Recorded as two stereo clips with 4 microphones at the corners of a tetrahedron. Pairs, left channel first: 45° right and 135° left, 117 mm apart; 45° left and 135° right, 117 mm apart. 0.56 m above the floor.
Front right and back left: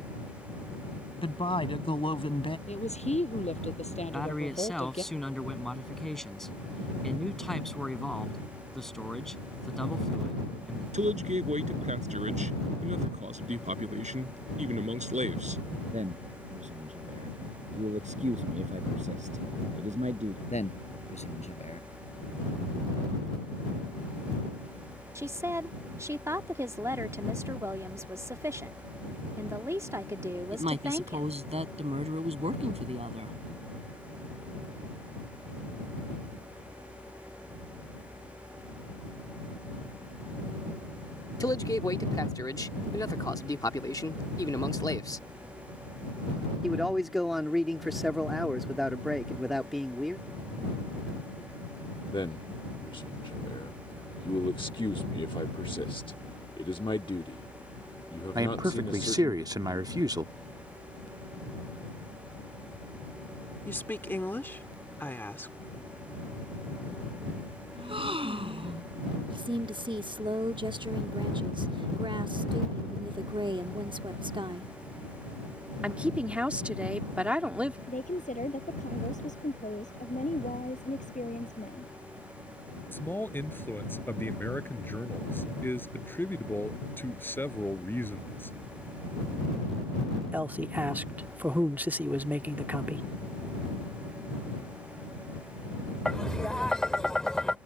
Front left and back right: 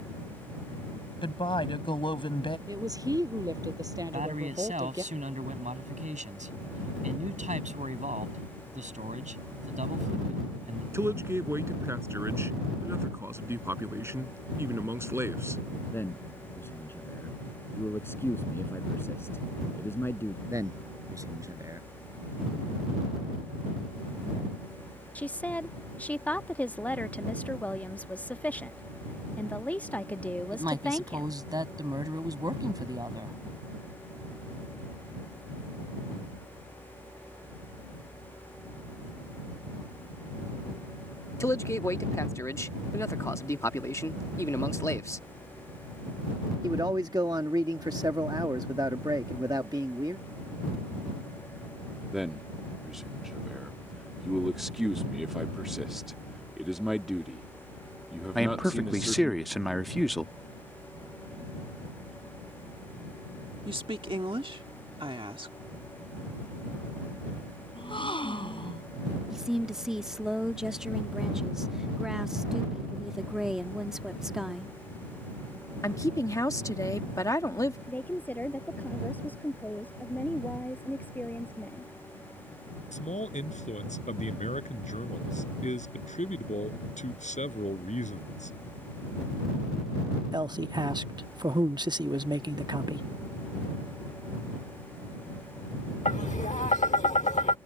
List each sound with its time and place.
1.2 s a woman speaking: straight ahead
2.7 s a woman speaking: 75° right
4.0 s a man speaking: 130° right
10.9 s a man speaking: 155° left
15.9 s a man speaking: 115° left
20.5 s a man speaking: 70° right
25.1 s a woman speaking: 110° left
30.5 s a woman speaking: 165° left
41.4 s a man speaking: 5° right
46.6 s a man speaking: 140° right
52.1 s a man speaking: 50° right
58.4 s a man speaking: 135° left
63.6 s a woman speaking: 110° right
67.8 s a gasp: 90° left
69.3 s a woman speaking: 140° left
75.8 s a woman speaking: 70° left
77.9 s a woman speaking: 30° right
82.9 s a man speaking: 30° left
90.3 s a man speaking: 160° right
96.0 s tapping: 40° left